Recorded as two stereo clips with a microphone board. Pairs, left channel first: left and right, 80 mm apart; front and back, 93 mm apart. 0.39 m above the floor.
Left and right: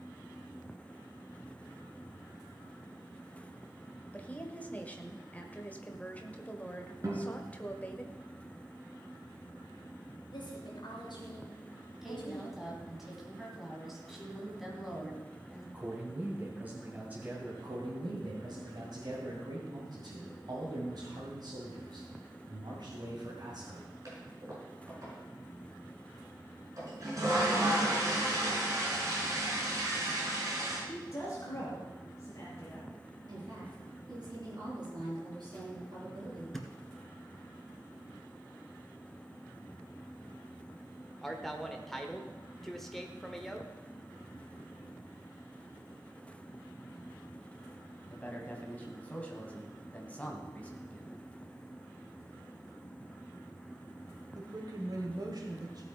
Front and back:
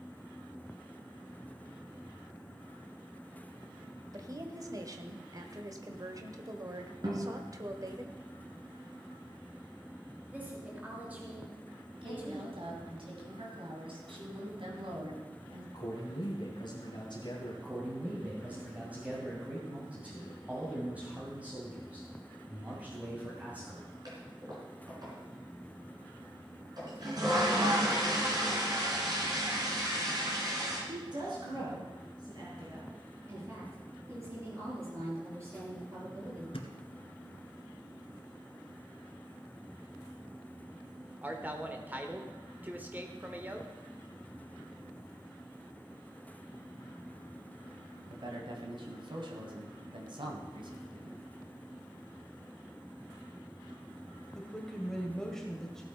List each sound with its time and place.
4.1 s a woman speaking: 150° left, 1.3 m
7.0 s a guitar: 140° right, 4 m
10.3 s a woman speaking: 105° left, 4 m
12.0 s a woman speaking: straight behind, 3.5 m
15.7 s a man speaking: 20° right, 2 m
17.6 s a man speaking: 105° right, 2.5 m
24.1 s a toilet flushing: 135° right, 4.5 m
30.9 s a woman speaking: 150° left, 3.5 m
33.3 s a woman speaking: 120° right, 6.5 m
36.5 s a thud: straight ahead, 1.3 m
41.2 s a man speaking: 165° left, 1.3 m
48.1 s a man speaking: 160° left, 2.5 m
54.4 s a woman speaking: 85° right, 1.9 m